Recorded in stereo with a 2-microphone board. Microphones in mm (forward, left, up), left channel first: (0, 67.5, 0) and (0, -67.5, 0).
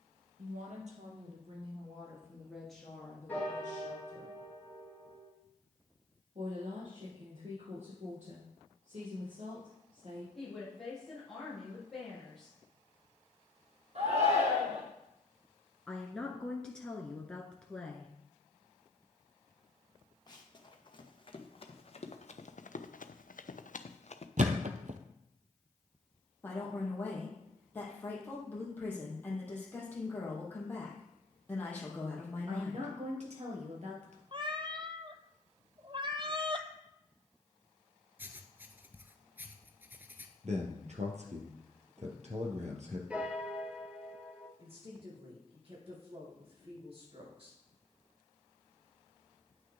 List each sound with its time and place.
0.4 s a woman speaking: 65° right (ahead or behind), 3 m; by 4.3 s 45° left (ahead or behind), 3 m
3.3 s a piano: 10° left (ahead or behind), 5 m
6.3 s a woman speaking: 60° right (ahead or behind), 4 m
10.3 s a woman speaking: centre (ahead or behind), 4.5 m
13.9 s a shout: 55° right (ahead or behind), 4 m
15.9 s a woman speaking: 5° left (ahead or behind), 1.3 m
20.3 s running footsteps: 30° left (ahead or behind), 2.5 m; by 24.3 s 50° left (ahead or behind), 1.1 m
24.4 s a thud: 65° right (ahead or behind), 1.0 m
26.4 s a woman speaking: 15° left (ahead or behind), 4 m
32.5 s a woman speaking: 55° right (ahead or behind), 3 m
34.3 s a cat meowing: 40° right (ahead or behind), 0.7 m
38.2 s writing: 15° right (ahead or behind), 0.9 m
40.4 s a man speaking: 55° right (ahead or behind), 2 m
43.1 s a piano: 10° right (ahead or behind), 1.5 m
44.6 s a woman speaking: 45° right (ahead or behind), 5 m